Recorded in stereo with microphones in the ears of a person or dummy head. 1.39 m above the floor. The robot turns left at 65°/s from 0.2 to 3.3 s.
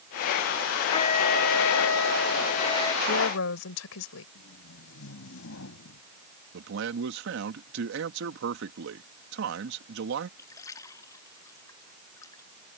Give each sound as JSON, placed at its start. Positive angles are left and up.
{"t": 0.9, "sound": "a flute", "azimuth_deg": 155}
{"t": 3.0, "sound": "a woman speaking", "side_deg": 65}
{"t": 4.3, "sound": "tape being pulled", "side_deg": 75}
{"t": 6.5, "sound": "a man speaking", "side_deg": -70}
{"t": 10.4, "sound": "a splash", "side_deg": 20}